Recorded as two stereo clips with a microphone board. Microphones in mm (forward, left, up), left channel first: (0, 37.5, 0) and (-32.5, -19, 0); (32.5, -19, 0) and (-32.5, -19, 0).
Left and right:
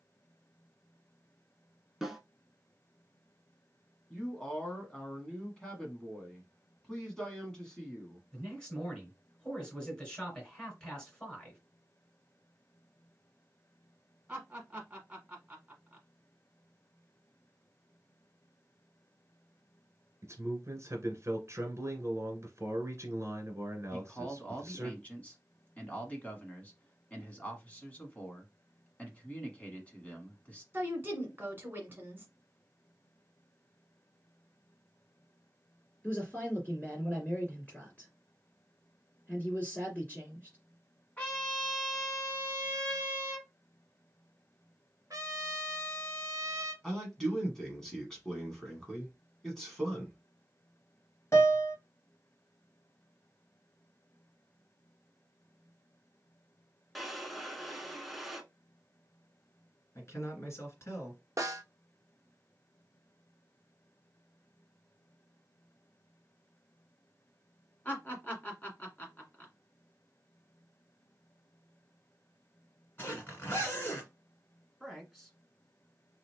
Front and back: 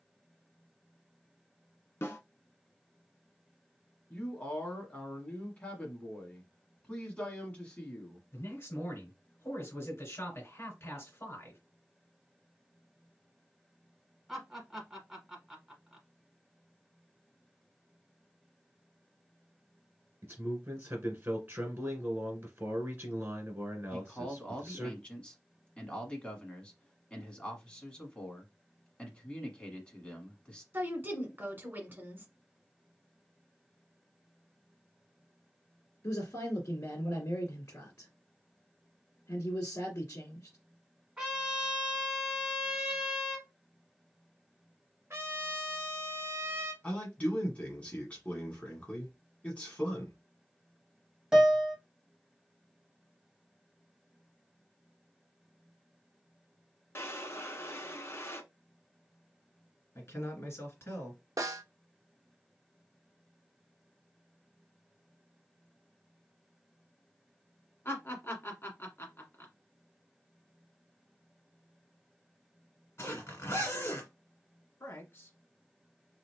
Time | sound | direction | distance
2.0 | a snare drum | 35° right | 0.7 m
4.1 | a man speaking | straight ahead | 1.0 m
8.3 | a man speaking | 15° right | 2 m
14.3 | laughter | 105° right | 1.0 m
20.2 | a man speaking | 140° right | 1.4 m
23.9 | a man speaking | 40° left | 1.1 m
30.7 | a woman speaking | 150° right | 1.3 m
36.0 | a man speaking | straight ahead | 1.6 m
41.2 | a trumpet | 110° left | 1.7 m
45.1 | a trumpet | 140° right | 0.8 m
46.8 | a man speaking | 15° right | 1.2 m
51.3 | a piano | 100° left | 1.0 m
57.0 | a drawer | 35° right | 0.5 m
60.0 | a man speaking | 30° left | 2 m
61.4 | a snare drum | 155° right | 0.8 m
67.8 | laughter | 15° left | 1.7 m
73.0 | a zipper | 15° left | 2.0 m
74.8 | a man speaking | 25° right | 1.4 m